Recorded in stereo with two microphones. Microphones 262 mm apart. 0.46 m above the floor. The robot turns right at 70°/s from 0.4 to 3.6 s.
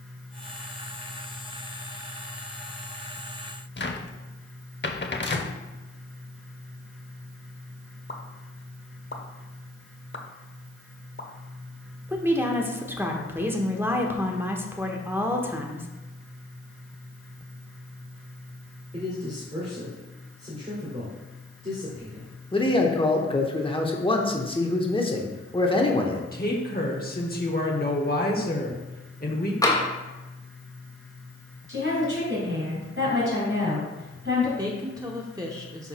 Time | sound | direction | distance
3.8 | a cupboard door | 45° left (ahead or behind) | 0.7 m
8.1 | a pop | 45° left (ahead or behind) | 0.8 m
12.1 | a woman speaking | 10° right (ahead or behind) | 0.9 m
18.9 | a man speaking | 25° right (ahead or behind) | 1.7 m
22.5 | a man speaking | 20° left (ahead or behind) | 0.9 m
26.3 | a woman speaking | 35° left (ahead or behind) | 1.0 m
29.6 | tapping | 15° left (ahead or behind) | 1.5 m
31.7 | a woman speaking | 50° right (ahead or behind) | 3.5 m
34.6 | a woman speaking | 15° right (ahead or behind) | 0.7 m